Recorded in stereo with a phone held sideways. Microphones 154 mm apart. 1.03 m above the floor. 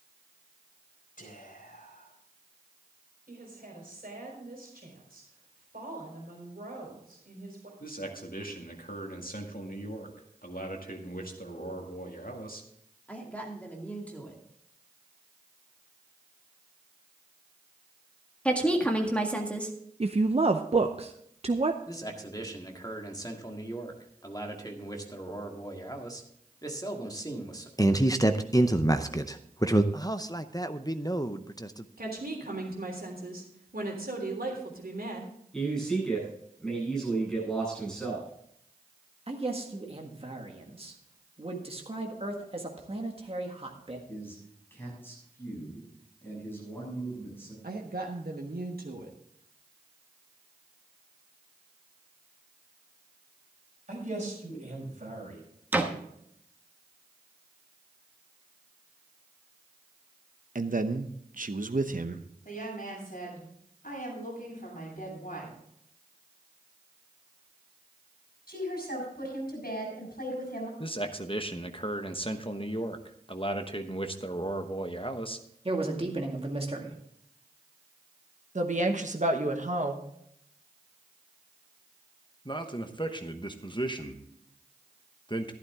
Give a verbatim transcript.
Dare. He has had a sad mischance, fallen among rows in his... This exhibition occurred in central New York, a latitude in which the aurora borealis... I had gotten them immune to it. Catch me coming to my senses. If you love books, to what? This exhibition occurred in central New York, a latitude in which the aurora borealis is seldom seen with... And he stepped into the basket, which was... A house like that would be nowhere, protested. Catch me coming to my senses, when it's so delightful to be mad. He who seeketh may easily get lost himself. I guess you Anvarians would describe Earth as a planetary hotbed. His cat's few and his one movement... I had gotten them immune to it. I guess you Anvari. And then she was with him. The young man said, I am looking for my dead wife. She herself put him to bed and played with him. This exhibition occurred in central New York, a latitude in which the aurora borealis... Here was a deepening of the mystery. They'll be anxious about you at home. Not an affectionate disposition. Then to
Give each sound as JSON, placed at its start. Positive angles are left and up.
{"t": 1.2, "sound": "whispering", "side_deg": 60, "distance_m": 4.5}
{"t": 3.3, "sound": "a woman speaking", "side_deg": -70, "distance_m": 4.0}
{"t": 7.8, "sound": "a man speaking", "side_deg": 70, "distance_m": 2.0}
{"t": 13.1, "sound": "a woman speaking", "side_deg": 10, "distance_m": 2.5}
{"t": 18.4, "sound": "a woman speaking", "side_deg": 10, "distance_m": 1.8}
{"t": 20.0, "sound": "a woman speaking", "side_deg": -40, "distance_m": 0.6}
{"t": 21.9, "sound": "a man speaking", "side_deg": 25, "distance_m": 1.8}
{"t": 27.8, "sound": "a man speaking", "side_deg": 25, "distance_m": 0.6}
{"t": 29.9, "sound": "a man speaking", "side_deg": 25, "distance_m": 0.7}
{"t": 32.0, "sound": "a woman speaking", "side_deg": -75, "distance_m": 3.5}
{"t": 35.5, "sound": "a man speaking", "side_deg": 5, "distance_m": 9.0}
{"t": 39.3, "sound": "a man speaking", "side_deg": -40, "distance_m": 1.7}
{"t": 44.1, "sound": "a man speaking", "side_deg": 15, "distance_m": 7.0}
{"t": 47.6, "sound": "a woman speaking", "side_deg": -75, "distance_m": 1.2}
{"t": 53.9, "sound": "a man speaking", "side_deg": -50, "distance_m": 6.0}
{"t": 55.7, "sound": "a door slam", "side_deg": -10, "distance_m": 1.2}
{"t": 60.5, "sound": "a man speaking", "side_deg": -60, "distance_m": 0.9}
{"t": 62.5, "sound": "a woman speaking", "side_deg": 55, "distance_m": 8.0}
{"t": 68.5, "sound": "a woman speaking", "side_deg": 80, "distance_m": 5.5}
{"t": 70.8, "sound": "a man speaking", "side_deg": 35, "distance_m": 1.0}
{"t": 75.7, "sound": "a man speaking", "side_deg": -40, "distance_m": 2.0}
{"t": 78.5, "sound": "a woman speaking", "side_deg": -50, "distance_m": 1.3}
{"t": 82.5, "sound": "a man speaking", "side_deg": 30, "distance_m": 1.1}